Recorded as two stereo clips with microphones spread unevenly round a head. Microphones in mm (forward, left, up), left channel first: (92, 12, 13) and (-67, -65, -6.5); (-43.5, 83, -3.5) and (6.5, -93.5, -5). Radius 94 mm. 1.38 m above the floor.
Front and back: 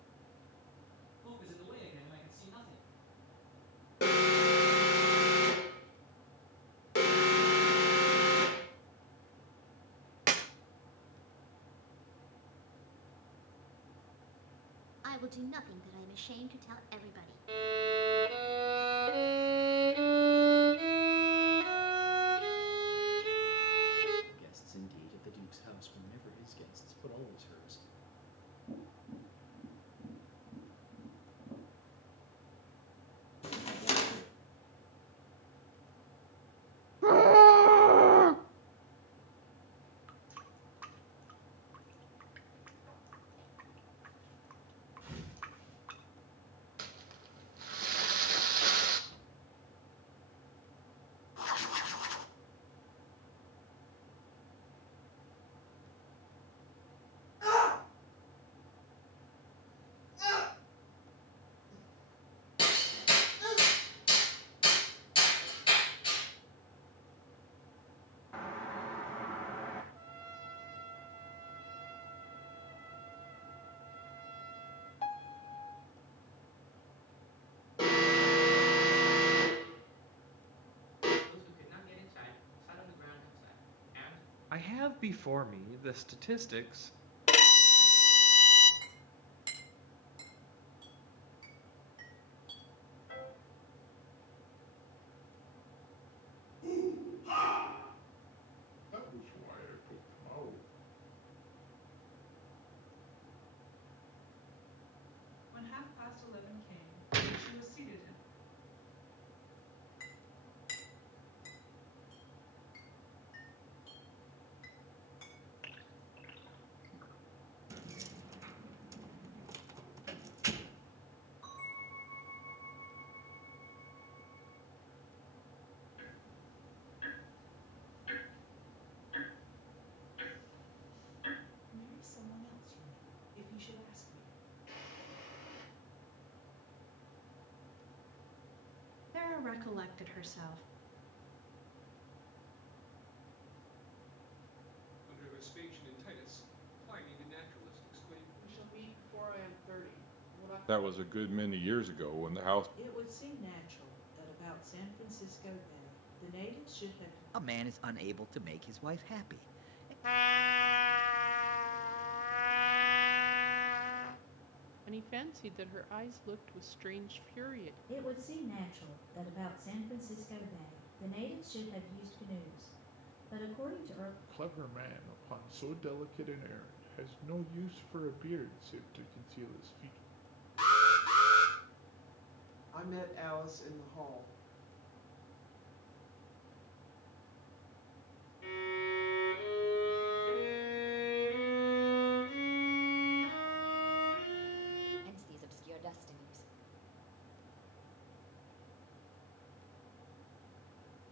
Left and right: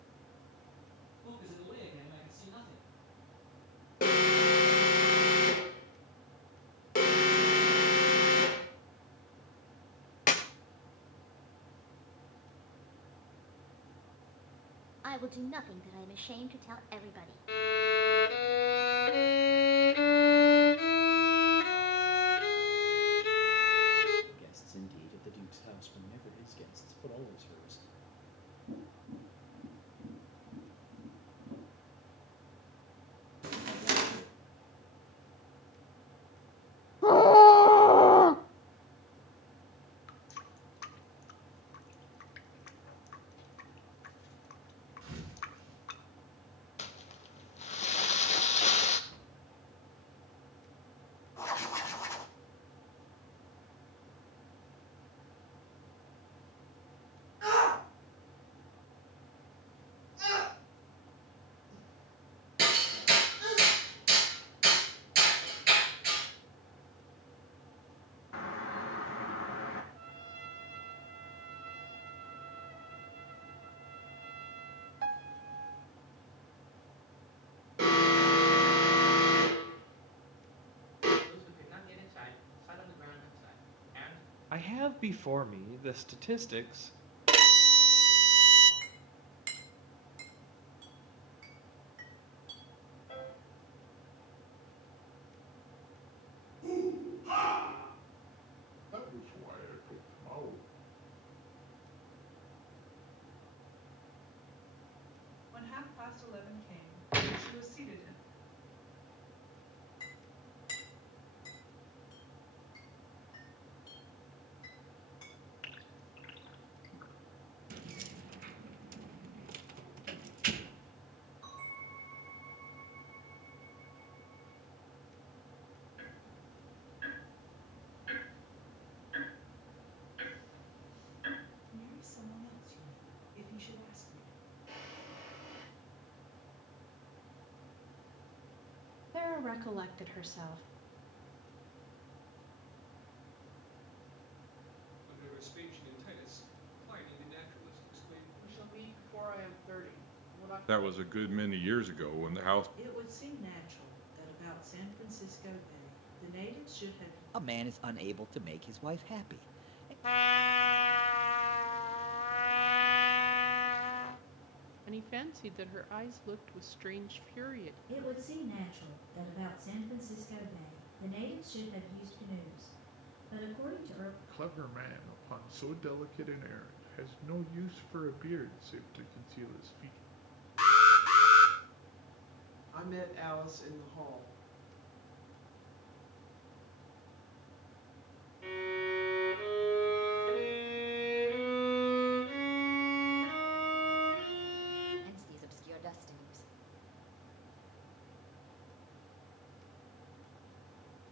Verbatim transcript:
I will do nothing that I am ashamed to tell everybody. Guests indeed at the Duke's house were never his guests, but always hers. I have before me the statistics. That was why I took them out. When half past eleven came, she was seated in Marry someone else, you know, if he should ask you. Sarah recollected herself. Under Vespasian and Titus, Pliny the naturalist exclaimed, "We shall meet before I am thirty." That was a good many years ago when the house... It would seem natural that about San Francisco Bay, the natives should have... A man is unable to make his wife happy. And he fancied that her eyes looked with strange fury at him. It would seem natural that about San Francisco Bay, the natives should have used canoes. But according to early... Clever man upon so delicate an errand has no use for a beard save to conceal his feet. I met Alice in the hall. Hence these obscure dustings.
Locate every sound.
1.2 s a man speaking: 55° right, 9.5 m
4.0 s an alarm: 60° left, 2.5 m
10.3 s a clap: 155° left, 1.3 m
15.0 s a woman speaking: 155° right, 1.5 m
17.5 s a violin: 140° left, 0.6 m
24.3 s a man speaking: 50° left, 1.8 m
28.7 s tapping: 60° right, 5.5 m
33.4 s a crack: 30° right, 2 m
37.0 s a scream: 170° left, 0.5 m
40.1 s a running tap: 120° left, 0.8 m
45.0 s a thud: 75° right, 2.5 m
46.8 s crumpling: 155° left, 0.9 m
49.1 s a cupboard door: 100° right, 3 m
51.4 s writing: 30° left, 0.9 m
57.4 s a shout: 45° right, 4.5 m
62.6 s hammering: 35° right, 5.5 m
68.3 s a doorbell: 110° left, 2 m
69.9 s a trumpet: 85° right, 5.5 m
75.0 s a piano: 30° right, 0.7 m
77.8 s an alarm: 40° right, 10 m
81.3 s a man speaking: 5° right, 8 m
84.5 s a man speaking: 125° right, 1.0 m
87.3 s a violin: 15° right, 0.7 m
88.8 s a clink: 90° right, 2.5 m
93.1 s a piano: 50° left, 4 m
96.6 s a shout: 20° right, 6.5 m
98.9 s a man speaking: 10° right, 7 m
105.5 s a woman speaking: 10° left, 6.5 m
107.1 s a gunshot: 155° right, 1.6 m
110.0 s a clink: 40° left, 3.5 m
115.6 s a gasp: 100° left, 4 m
117.7 s keys jangling: 80° right, 0.7 m
121.4 s a bell: 50° right, 7.5 m
126.0 s ticking: 25° right, 5.5 m
131.7 s a woman speaking: 35° right, 8.5 m
134.7 s a drawer: straight ahead, 7.5 m
139.1 s a woman speaking: 140° right, 1.7 m
145.1 s a man speaking: 60° right, 5.5 m
148.4 s a woman speaking: 110° right, 4 m
150.7 s a man speaking: 90° right, 0.9 m
152.8 s a woman speaking: 30° right, 4 m
157.3 s a man speaking: 135° right, 0.5 m
160.0 s a trumpet: 55° left, 0.6 m
164.9 s a woman speaking: 115° right, 0.6 m
167.9 s a woman speaking: 50° right, 2.5 m
174.2 s a man speaking: 95° right, 0.8 m
180.6 s an alarm: 90° left, 2.5 m
182.7 s a woman speaking: 45° right, 4 m
188.4 s a violin: 15° left, 6 m
195.1 s a woman speaking: 100° right, 1.8 m